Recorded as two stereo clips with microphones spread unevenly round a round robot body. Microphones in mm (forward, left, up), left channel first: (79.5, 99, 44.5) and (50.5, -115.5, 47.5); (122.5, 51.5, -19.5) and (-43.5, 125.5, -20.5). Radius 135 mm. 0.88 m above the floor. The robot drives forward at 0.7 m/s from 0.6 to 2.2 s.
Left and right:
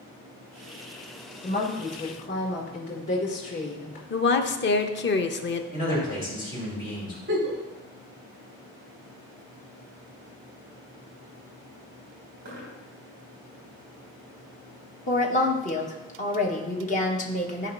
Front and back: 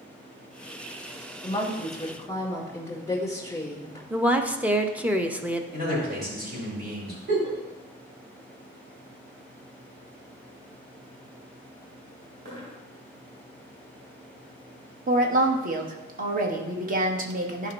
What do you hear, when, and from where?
1.4 s a woman speaking: 40° left, 3 m; by 4.0 s 50° left, 2.5 m
4.1 s a woman speaking: 75° left, 0.9 m
5.7 s a man speaking: 125° left, 4 m
7.3 s a giggle: 155° right, 1.7 m
12.4 s a dropped coin: 150° right, 2.5 m
15.1 s a woman speaking: 130° left, 1.1 m